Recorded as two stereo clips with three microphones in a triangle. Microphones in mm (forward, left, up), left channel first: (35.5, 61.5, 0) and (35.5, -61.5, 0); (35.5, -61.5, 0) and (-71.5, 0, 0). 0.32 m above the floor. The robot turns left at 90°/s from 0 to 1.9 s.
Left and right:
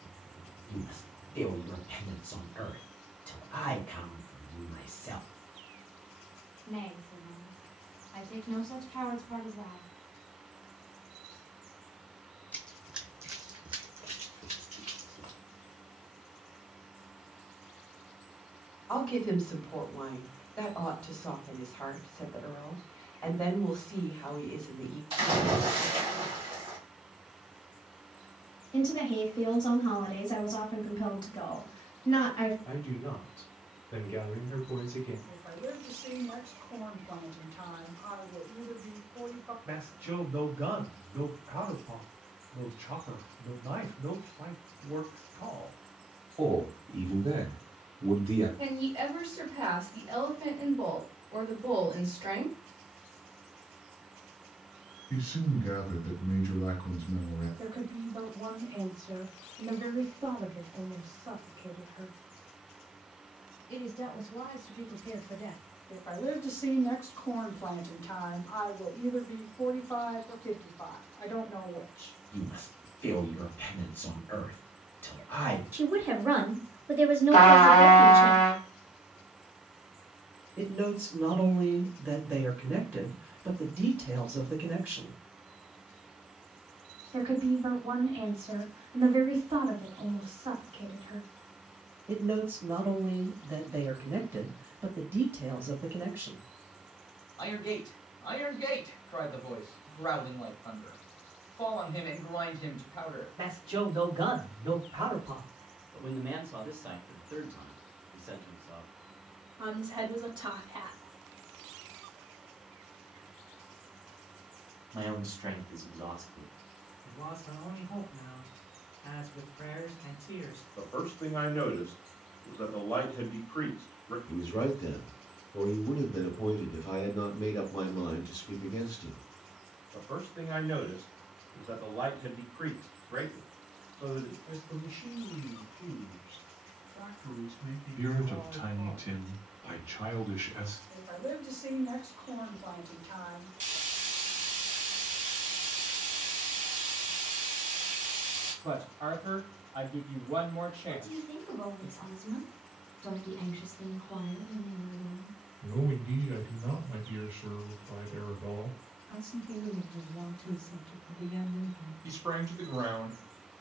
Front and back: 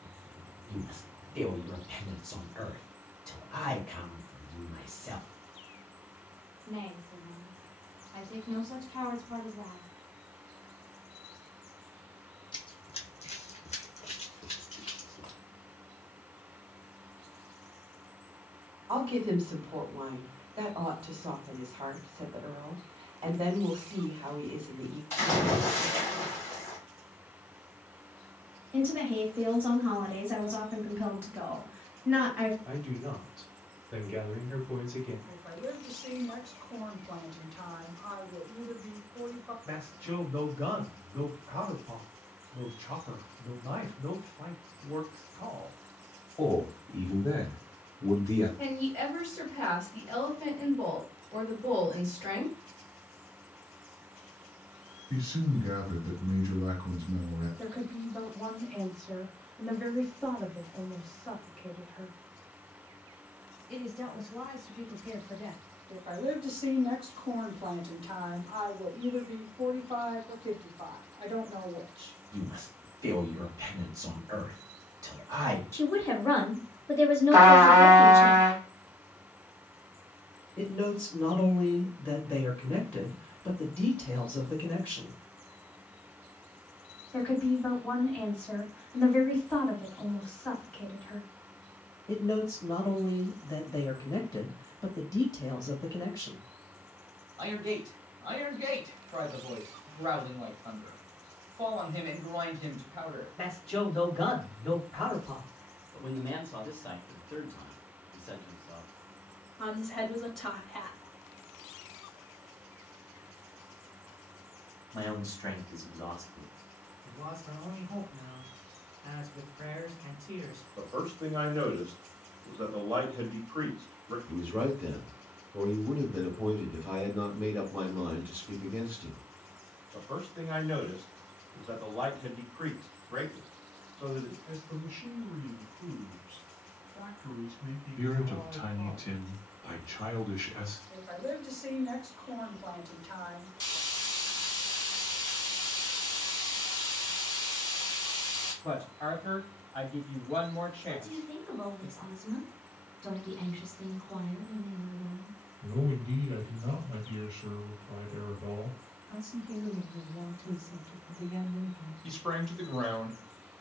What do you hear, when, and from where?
0.7 s a woman speaking: 150° left, 1.0 m; by 5.3 s 40° left, 1.0 m
6.7 s a woman speaking: 175° left, 1.4 m
12.5 s running footsteps: 15° left, 0.6 m; by 15.4 s 75° right, 1.4 m
18.9 s a woman speaking: 155° left, 1.7 m
25.1 s a splash: 95° right, 1.7 m
28.7 s a woman speaking: 85° left, 1.4 m
32.6 s a man speaking: 65° left, 1.5 m
35.3 s a woman speaking: 115° right, 0.9 m
39.6 s a man speaking: 150° right, 1.1 m
46.4 s a man speaking: 80° right, 1.7 m
48.6 s a woman speaking: 95° right, 1.7 m
55.1 s a man speaking: 120° left, 1.6 m
57.6 s a woman speaking: 115° right, 1.2 m
63.7 s a woman speaking: 55° left, 1.1 m
65.9 s a woman speaking: 150° left, 1.3 m
72.3 s a woman speaking: 145° left, 1.3 m
75.7 s a woman speaking: 50° right, 0.9 m
77.3 s a trumpet: 85° left, 0.7 m
80.6 s a man speaking: 75° right, 1.1 m
87.1 s a woman speaking: 110° right, 1.9 m
92.1 s a man speaking: 35° right, 1.1 m
97.4 s a man speaking: 115° left, 1.3 m
103.4 s a man speaking: 110° right, 1.6 m
105.9 s a man speaking: 55° right, 0.8 m
109.6 s a woman speaking: 115° right, 1.1 m
114.9 s a man speaking: 70° right, 1.8 m
117.0 s a man speaking: 110° left, 1.1 m
120.8 s a man speaking: 140° left, 1.0 m
124.3 s a man speaking: 85° left, 1.0 m
129.9 s a man speaking: 120° right, 1.5 m
134.4 s a man speaking: 95° right, 1.8 m
138.0 s a man speaking: 55° right, 1.5 m
140.9 s a woman speaking: 115° right, 1.9 m
143.6 s frying: 85° right, 0.6 m
148.6 s a woman speaking: 105° right, 1.9 m
150.9 s a woman speaking: 40° left, 1.6 m
155.6 s a man speaking: 155° right, 1.3 m
159.1 s a woman speaking: 15° left, 1.1 m
162.0 s a man speaking: 110° right, 0.9 m